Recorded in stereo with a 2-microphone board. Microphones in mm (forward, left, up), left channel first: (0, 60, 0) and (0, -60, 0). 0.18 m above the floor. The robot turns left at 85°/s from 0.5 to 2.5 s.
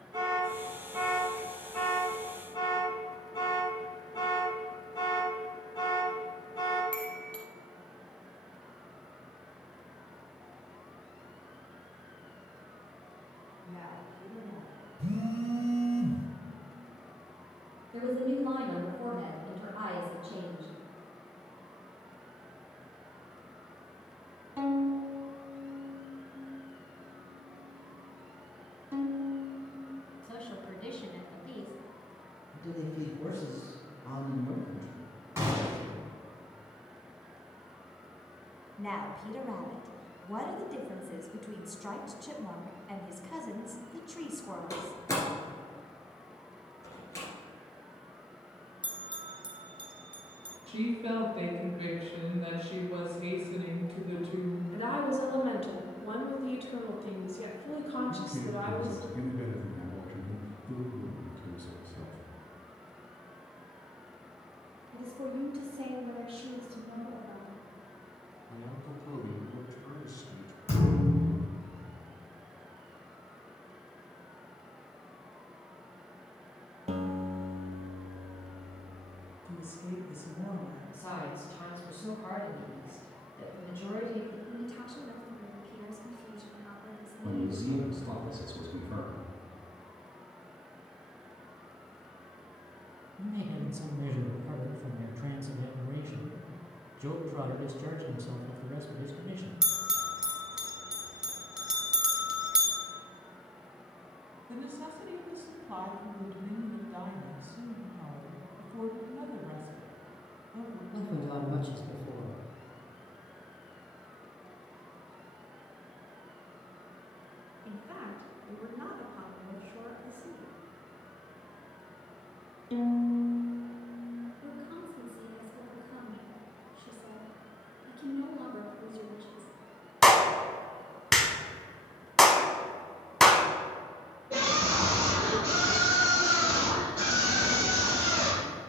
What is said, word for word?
There was a new line on her forehead, and her eyes had changed. Social perdition at the least. Do they feed horses on the North Country? Now, Peter Rabbit, what are the differences between Striped Chipmunk and his cousins, the tree squirrels? She felt a conviction that she was hastening to the tomb. And I was elemental, one with the eternal things, yet fully conscious that I was... Any better than that alternate food to himself. It is for you to say whether she is to know about it. My Uncle Toby looked earnestly. Escape this morning. Besides, times were so hard in the East that the majority of the Natasha left the room, Peter's confusion outlines the when the museum's hypothesis was confirmed. You may have in some measure recovered from your trance of admiration. Job Trotter discharged himself of the rest of his commission. The necessity of the supply from the dominion of diamonds soon, however, afforded another respite. Nothing gone much as before. In fact, we were not upon the north shore of the sea. Your constancy has overcome me, she said. I can no longer oppose your wishes.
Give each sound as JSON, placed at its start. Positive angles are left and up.
{"t": 0.1, "sound": "an alarm", "side_deg": -35, "distance_m": 1.7}
{"t": 6.9, "sound": "a chime", "side_deg": 10, "distance_m": 0.9}
{"t": 13.6, "sound": "a woman speaking", "side_deg": 5, "distance_m": 2.0}
{"t": 15.0, "sound": "a phone buzzing", "side_deg": -60, "distance_m": 1.3}
{"t": 17.9, "sound": "a woman speaking", "side_deg": -55, "distance_m": 2.5}
{"t": 24.6, "sound": "a violin", "side_deg": -20, "distance_m": 1.0}
{"t": 30.2, "sound": "a woman speaking", "side_deg": 10, "distance_m": 1.0}
{"t": 32.5, "sound": "a man speaking", "side_deg": 25, "distance_m": 1.3}
{"t": 35.4, "sound": "a gunshot", "side_deg": -25, "distance_m": 1.7}
{"t": 38.8, "sound": "a woman speaking", "side_deg": 0, "distance_m": 1.2}
{"t": 44.7, "sound": "a door slam", "side_deg": 30, "distance_m": 1.9}
{"t": 48.8, "sound": "a bell", "side_deg": -50, "distance_m": 0.6}
{"t": 50.7, "sound": "a woman speaking", "side_deg": -60, "distance_m": 2.5}
{"t": 54.7, "sound": "a woman speaking", "side_deg": 55, "distance_m": 2.0}
{"t": 58.1, "sound": "a man speaking", "side_deg": 15, "distance_m": 1.6}
{"t": 64.9, "sound": "a woman speaking", "side_deg": -50, "distance_m": 2.5}
{"t": 68.5, "sound": "a man speaking", "side_deg": 35, "distance_m": 1.5}
{"t": 70.7, "sound": "a thud", "side_deg": 55, "distance_m": 2.5}
{"t": 76.9, "sound": "a guitar", "side_deg": -75, "distance_m": 0.7}
{"t": 79.5, "sound": "a woman speaking", "side_deg": 20, "distance_m": 2.0}
{"t": 80.9, "sound": "a woman speaking", "side_deg": 20, "distance_m": 1.3}
{"t": 84.5, "sound": "a woman speaking", "side_deg": 5, "distance_m": 1.9}
{"t": 87.2, "sound": "a man speaking", "side_deg": -40, "distance_m": 1.6}
{"t": 93.2, "sound": "a man speaking", "side_deg": -25, "distance_m": 1.1}
{"t": 99.6, "sound": "a bell", "side_deg": -5, "distance_m": 0.8}
{"t": 104.5, "sound": "a woman speaking", "side_deg": -15, "distance_m": 1.0}
{"t": 110.9, "sound": "a man speaking", "side_deg": 45, "distance_m": 1.4}
{"t": 117.7, "sound": "a woman speaking", "side_deg": -15, "distance_m": 1.7}
{"t": 122.7, "sound": "a violin", "side_deg": 65, "distance_m": 0.9}
{"t": 124.4, "sound": "a woman speaking", "side_deg": -40, "distance_m": 2.0}
{"t": 130.0, "sound": "a clap", "side_deg": 5, "distance_m": 0.8}
{"t": 134.3, "sound": "a scream", "side_deg": -10, "distance_m": 2.5}